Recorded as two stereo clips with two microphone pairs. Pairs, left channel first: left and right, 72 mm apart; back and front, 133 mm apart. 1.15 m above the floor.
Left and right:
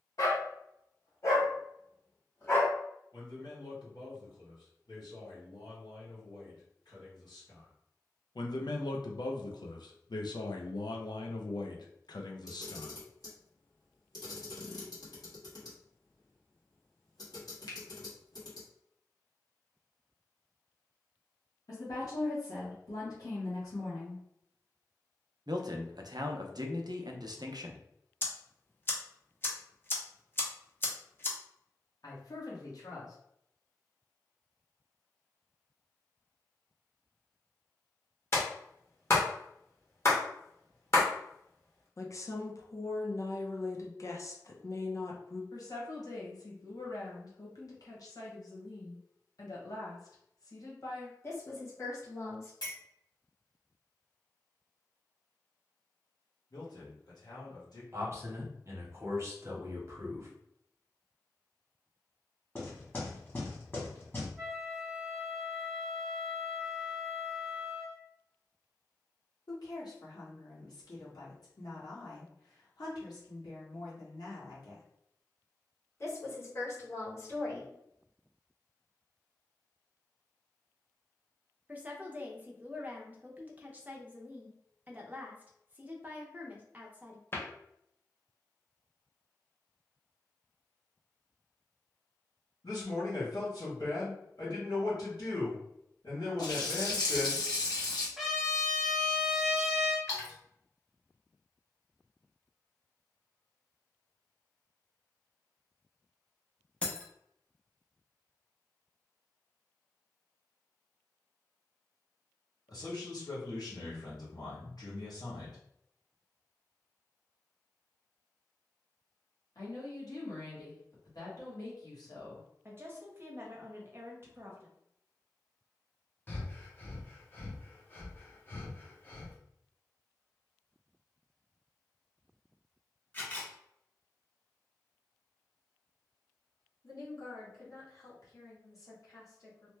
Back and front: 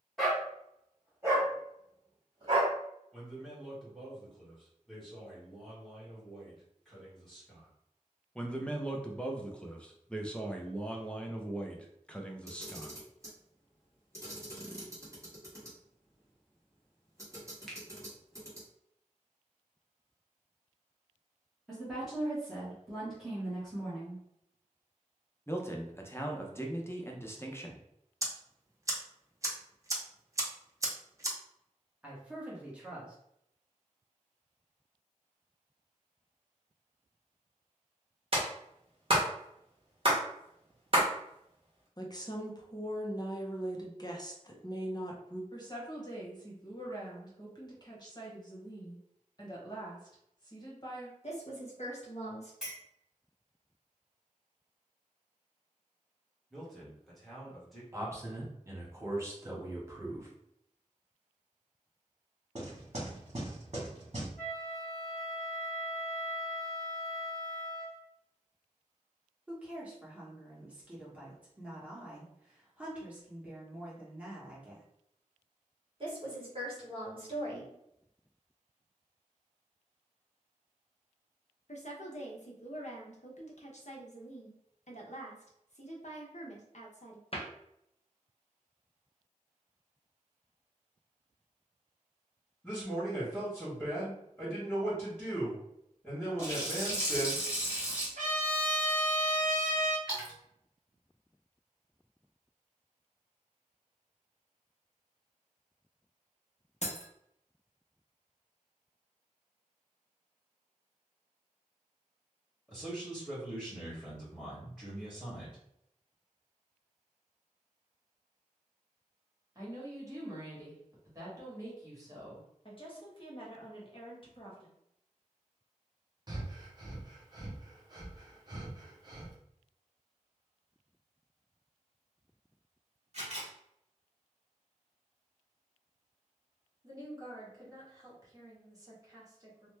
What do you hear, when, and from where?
0.2 s a dog barking: 90° left, 1.3 m; by 2.7 s 35° left, 1.7 m
3.1 s a man speaking: 90° left, 1.6 m
8.3 s a man speaking: 95° left, 0.6 m
12.5 s a camera shutter: 65° left, 1.3 m
17.7 s a finger snap: 90° left, 0.8 m
21.7 s a woman speaking: 85° left, 1.1 m
25.5 s a man speaking: 110° right, 0.5 m
28.2 s ticking: 50° left, 0.7 m
32.0 s a man speaking: 80° left, 1.2 m
38.3 s a clap: 40° left, 1.2 m
42.0 s a woman speaking: 120° left, 0.6 m
45.5 s a woman speaking: 120° left, 1.1 m
51.2 s a woman speaking: 140° left, 1.0 m
52.6 s a clink: 85° left, 1.8 m
56.5 s a man speaking: 90° left, 1.3 m
57.9 s a man speaking: 60° right, 1.0 m
62.5 s knocking: 35° left, 1.5 m
64.4 s a flute: 175° right, 1.1 m
69.5 s a woman speaking: 75° left, 1.4 m
76.0 s a woman speaking: 45° left, 1.5 m
81.7 s a woman speaking: 155° right, 0.7 m
87.3 s a cupboard door: 140° left, 0.6 m
92.6 s a man speaking: 95° left, 1.5 m
96.4 s a running tap: 105° left, 1.2 m
98.2 s a trumpet: straight ahead, 0.8 m
100.1 s a splash: 45° left, 1.6 m
106.8 s breaking glass: 165° left, 0.7 m
112.7 s a man speaking: 90° left, 1.5 m
119.5 s a woman speaking: 60° left, 1.5 m
122.7 s a woman speaking: 140° right, 0.9 m
126.3 s breathing: 40° left, 0.8 m
133.1 s a camera shutter: 30° left, 1.8 m
136.8 s a woman speaking: 60° left, 1.5 m